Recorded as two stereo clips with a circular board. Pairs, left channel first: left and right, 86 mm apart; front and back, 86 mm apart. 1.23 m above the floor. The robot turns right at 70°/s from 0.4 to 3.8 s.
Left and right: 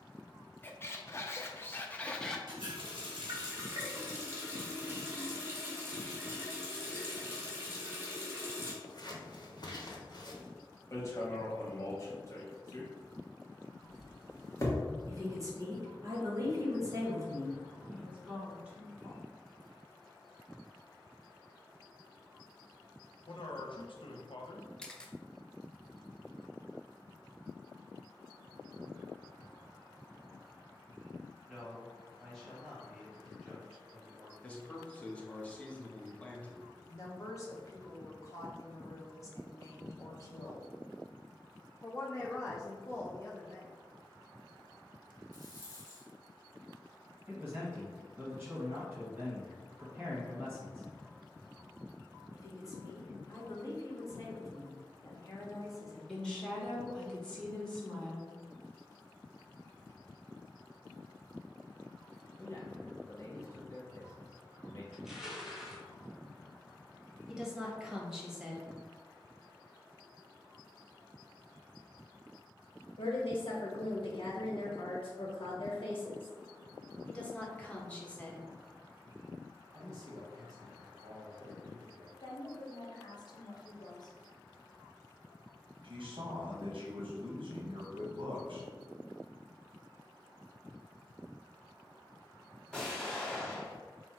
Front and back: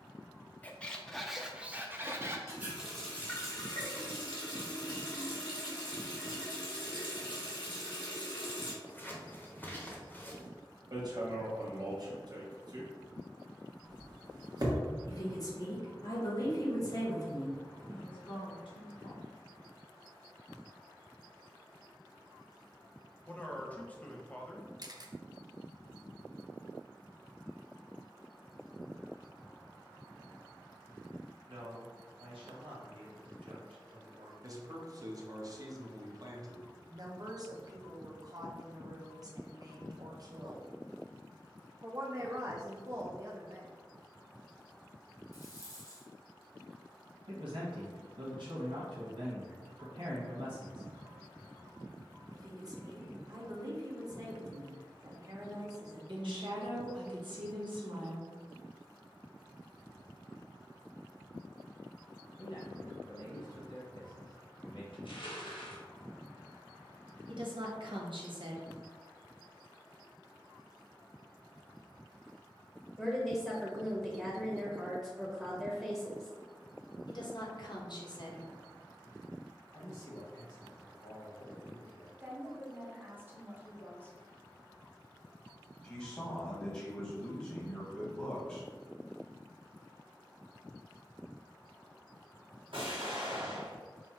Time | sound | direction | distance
0.6 | a squeak | 50° left | 0.5 m
2.5 | a running tap | 120° right | 1.6 m
8.8 | scissors | 65° left | 0.9 m
10.9 | hammering | 145° left | 1.1 m
15.1 | a woman speaking | 40° right | 1.4 m
17.9 | a woman speaking | 15° right | 1.9 m
23.3 | a man speaking | 75° left | 0.9 m
24.8 | a camera shutter | 170° left | 0.5 m
31.5 | a man speaking | 175° left | 1.8 m
34.4 | a man speaking | 160° left | 0.9 m
36.9 | a woman speaking | 140° left | 1.1 m
41.8 | a woman speaking | 140° left | 0.6 m
45.3 | a rattle | 45° right | 1.7 m
47.3 | a man speaking | 165° right | 1.3 m
52.3 | a woman speaking | 140° left | 1.4 m
56.1 | a woman speaking | 170° left | 1.2 m
62.4 | a man speaking | 25° left | 1.4 m
64.9 | crushing | 5° right | 1.0 m
67.3 | a woman speaking | 175° right | 1.3 m
73.0 | a woman speaking | 100° left | 0.9 m
77.1 | a woman speaking | 15° left | 1.1 m
79.7 | a man speaking | 45° right | 1.4 m
82.2 | a woman speaking | 120° left | 1.1 m
85.8 | a man speaking | 65° right | 1.0 m
92.7 | an explosion | 175° left | 1.8 m